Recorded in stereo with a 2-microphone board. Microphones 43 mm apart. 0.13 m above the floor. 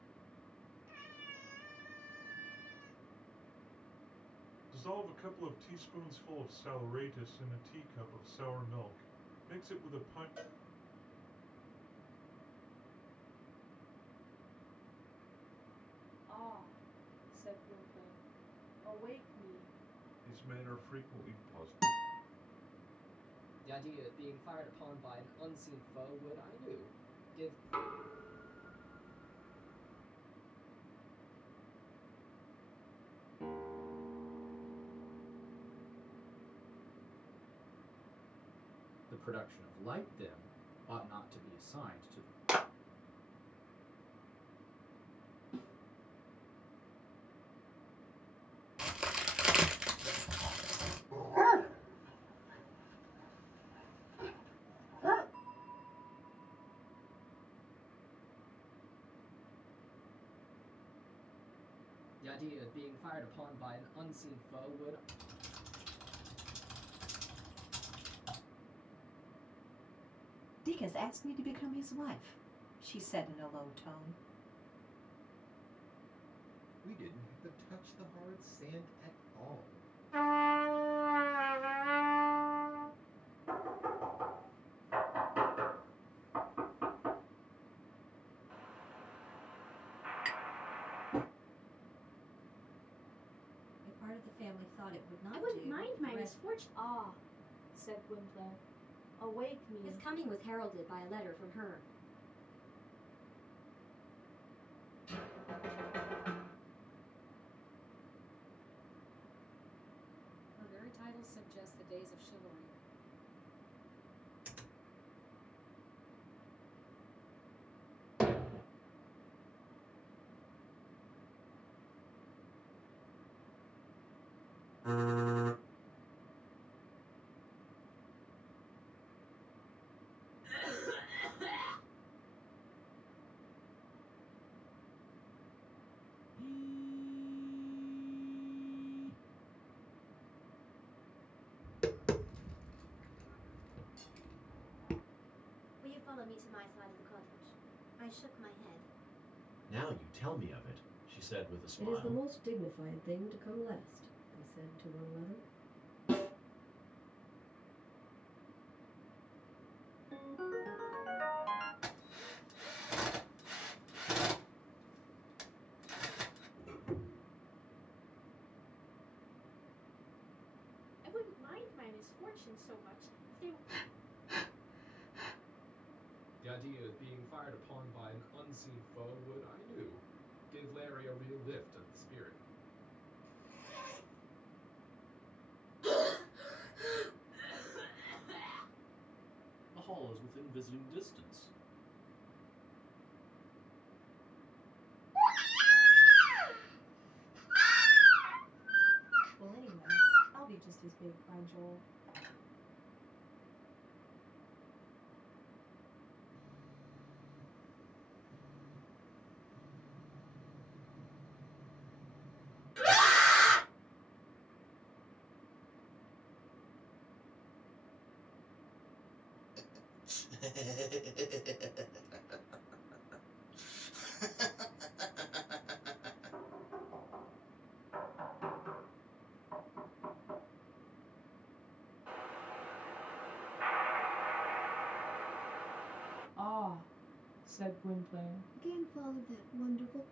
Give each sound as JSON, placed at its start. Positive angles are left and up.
{"t": 0.9, "sound": "a cat meowing", "side_deg": -70, "distance_m": 1.1}
{"t": 4.7, "sound": "a man speaking", "side_deg": -10, "distance_m": 1.4}
{"t": 10.4, "sound": "a cowbell", "side_deg": -25, "distance_m": 1.4}
{"t": 16.3, "sound": "a woman speaking", "side_deg": -25, "distance_m": 1.4}
{"t": 20.2, "sound": "a man speaking", "side_deg": -20, "distance_m": 1.5}
{"t": 21.8, "sound": "a guitar", "side_deg": 10, "distance_m": 0.7}
{"t": 23.6, "sound": "a man speaking", "side_deg": -20, "distance_m": 1.9}
{"t": 27.6, "sound": "knocking", "side_deg": 20, "distance_m": 0.8}
{"t": 33.4, "sound": "a guitar", "side_deg": -10, "distance_m": 0.9}
{"t": 39.1, "sound": "a man speaking", "side_deg": -25, "distance_m": 1.6}
{"t": 42.5, "sound": "a clap", "side_deg": -20, "distance_m": 1.1}
{"t": 45.5, "sound": "a snare drum", "side_deg": -20, "distance_m": 1.0}
{"t": 48.8, "sound": "a crack", "side_deg": -15, "distance_m": 0.6}
{"t": 51.1, "sound": "a dog barking", "side_deg": -60, "distance_m": 1.1}
{"t": 55.3, "sound": "a bell", "side_deg": 0, "distance_m": 1.8}
{"t": 62.2, "sound": "a man speaking", "side_deg": -15, "distance_m": 1.9}
{"t": 65.1, "sound": "typing on a keyboard", "side_deg": -15, "distance_m": 1.3}
{"t": 70.7, "sound": "a woman speaking", "side_deg": 20, "distance_m": 1.3}
{"t": 76.8, "sound": "a man speaking", "side_deg": -40, "distance_m": 2.0}
{"t": 80.1, "sound": "a trumpet", "side_deg": -15, "distance_m": 1.8}
{"t": 83.5, "sound": "knocking", "side_deg": -35, "distance_m": 1.6}
{"t": 88.5, "sound": "an explosion", "side_deg": -20, "distance_m": 0.6}
{"t": 90.2, "sound": "tapping", "side_deg": -20, "distance_m": 1.3}
{"t": 93.8, "sound": "a woman speaking", "side_deg": -20, "distance_m": 1.6}
{"t": 95.3, "sound": "a woman speaking", "side_deg": 0, "distance_m": 1.8}
{"t": 96.8, "sound": "a woman speaking", "side_deg": 35, "distance_m": 1.3}
{"t": 99.8, "sound": "a woman speaking", "side_deg": 20, "distance_m": 1.4}
{"t": 105.1, "sound": "knocking", "side_deg": 25, "distance_m": 1.2}
{"t": 110.6, "sound": "a woman speaking", "side_deg": 10, "distance_m": 1.3}
{"t": 114.5, "sound": "a finger snap", "side_deg": -40, "distance_m": 1.4}
{"t": 118.2, "sound": "hammering", "side_deg": -5, "distance_m": 1.4}
{"t": 124.8, "sound": "typing on a keyboard", "side_deg": -10, "distance_m": 1.4}
{"t": 130.4, "sound": "a cough", "side_deg": -25, "distance_m": 1.7}
{"t": 136.4, "sound": "a phone buzzing", "side_deg": 20, "distance_m": 1.2}
{"t": 141.6, "sound": "tapping", "side_deg": 20, "distance_m": 0.6}
{"t": 145.8, "sound": "a woman speaking", "side_deg": 20, "distance_m": 1.6}
{"t": 149.7, "sound": "a man speaking", "side_deg": -15, "distance_m": 1.4}
{"t": 151.8, "sound": "a woman speaking", "side_deg": -40, "distance_m": 1.8}
{"t": 156.1, "sound": "a snare drum", "side_deg": 25, "distance_m": 1.2}
{"t": 160.1, "sound": "a ringtone", "side_deg": -5, "distance_m": 0.8}
{"t": 161.8, "sound": "a drill", "side_deg": -10, "distance_m": 1.8}
{"t": 166.6, "sound": "a squeak", "side_deg": 5, "distance_m": 1.2}
{"t": 171.0, "sound": "a woman speaking", "side_deg": -35, "distance_m": 1.9}
{"t": 173.7, "sound": "breathing", "side_deg": 5, "distance_m": 1.1}
{"t": 176.4, "sound": "a man speaking", "side_deg": -35, "distance_m": 1.5}
{"t": 183.2, "sound": "a zipper", "side_deg": 45, "distance_m": 0.8}
{"t": 185.8, "sound": "breathing", "side_deg": -5, "distance_m": 1.8}
{"t": 187.3, "sound": "a cough", "side_deg": -25, "distance_m": 1.8}
{"t": 189.7, "sound": "a man speaking", "side_deg": 15, "distance_m": 1.3}
{"t": 195.2, "sound": "a baby crying", "side_deg": -25, "distance_m": 1.1}
{"t": 199.4, "sound": "a woman speaking", "side_deg": -40, "distance_m": 1.8}
{"t": 202.1, "sound": "cutlery clinking", "side_deg": -55, "distance_m": 1.4}
{"t": 206.3, "sound": "a phone buzzing", "side_deg": 10, "distance_m": 1.2}
{"t": 212.8, "sound": "a scream", "side_deg": 5, "distance_m": 1.3}
{"t": 219.6, "sound": "laughter", "side_deg": 15, "distance_m": 1.2}
{"t": 226.3, "sound": "knocking", "side_deg": 5, "distance_m": 0.8}
{"t": 232.1, "sound": "an explosion", "side_deg": -25, "distance_m": 1.4}
{"t": 236.4, "sound": "a woman speaking", "side_deg": -25, "distance_m": 1.2}
{"t": 238.6, "sound": "a woman speaking", "side_deg": 25, "distance_m": 1.3}